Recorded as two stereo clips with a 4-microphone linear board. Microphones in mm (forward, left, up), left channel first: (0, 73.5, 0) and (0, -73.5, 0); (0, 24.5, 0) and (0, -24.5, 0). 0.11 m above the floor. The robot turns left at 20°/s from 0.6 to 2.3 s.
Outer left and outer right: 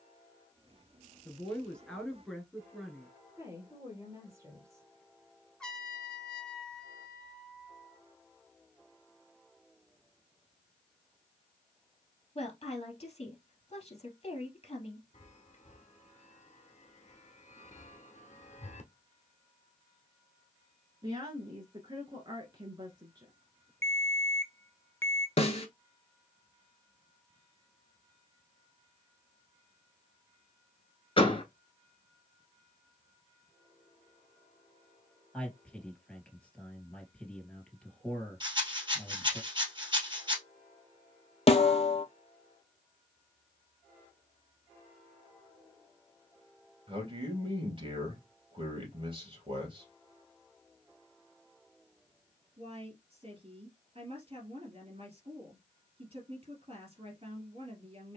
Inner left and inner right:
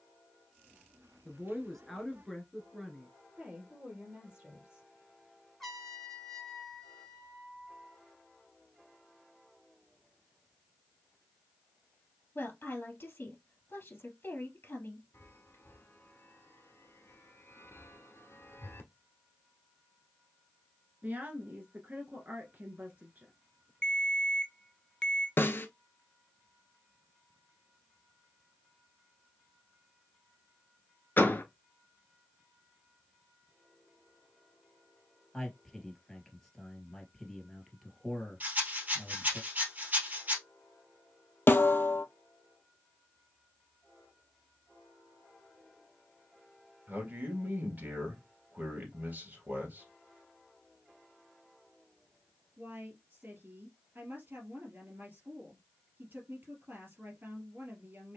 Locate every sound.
1.2 s a woman speaking: 10° left (ahead or behind), 1.4 m; by 3.1 s centre (ahead or behind), 1.4 m
3.4 s a woman speaking: 20° right (ahead or behind), 2.5 m
5.6 s a trumpet: 5° left (ahead or behind), 1.1 m
12.3 s a woman speaking: 40° left (ahead or behind), 2.5 m
15.1 s a chime: 55° left (ahead or behind), 1.4 m
21.0 s a woman speaking: 35° right (ahead or behind), 1.3 m
23.8 s a ringtone: 15° left (ahead or behind), 0.6 m
25.4 s a snare drum: 50° left (ahead or behind), 0.8 m
31.2 s a door slam: 40° left (ahead or behind), 1.2 m
35.3 s a man speaking: 5° left (ahead or behind), 2.5 m
38.4 s a rattle: 35° right (ahead or behind), 1.8 m
41.5 s a snare drum: 45° left (ahead or behind), 0.5 m
46.9 s a man speaking: 40° right (ahead or behind), 2.5 m
52.6 s a woman speaking: 45° right (ahead or behind), 2.5 m